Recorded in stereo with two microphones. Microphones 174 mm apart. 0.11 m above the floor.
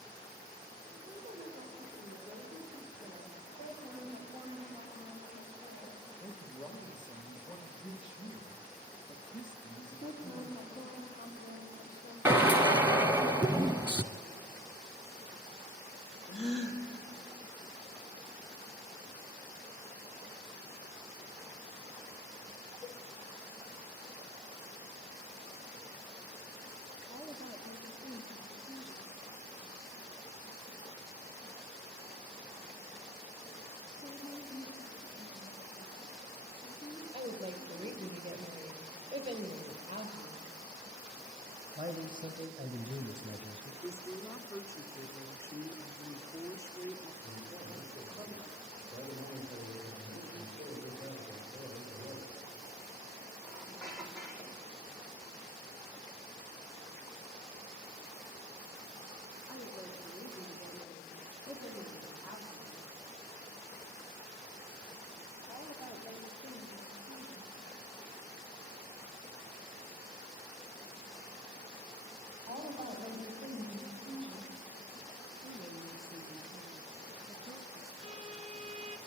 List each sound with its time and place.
0.9 s a woman speaking: 20° right (ahead or behind), 5.5 m
3.5 s a woman speaking: 45° left (ahead or behind), 9.5 m
6.2 s a man speaking: 25° left (ahead or behind), 1.7 m
9.9 s a woman speaking: 55° left (ahead or behind), 3.5 m
12.2 s a drill: 10° right (ahead or behind), 0.9 m
16.3 s a gasp: 35° left (ahead or behind), 3 m
22.8 s a cowbell: 10° left (ahead or behind), 2.5 m
27.1 s a woman speaking: 30° left (ahead or behind), 1.7 m
34.0 s a woman speaking: 40° left (ahead or behind), 3 m
37.1 s a woman speaking: 30° right (ahead or behind), 2.5 m
41.8 s a man speaking: 30° right (ahead or behind), 1.4 m
43.8 s a woman speaking: 15° left (ahead or behind), 1.1 m
47.2 s a man speaking: 20° right (ahead or behind), 5.5 m
53.4 s a squeak: 5° right (ahead or behind), 3 m
59.5 s a woman speaking: centre (ahead or behind), 4 m
65.5 s a woman speaking: 5° right (ahead or behind), 3 m
72.5 s a woman speaking: 35° right (ahead or behind), 5.5 m
75.4 s a woman speaking: 40° right (ahead or behind), 2.5 m
78.0 s a violin: 35° right (ahead or behind), 0.8 m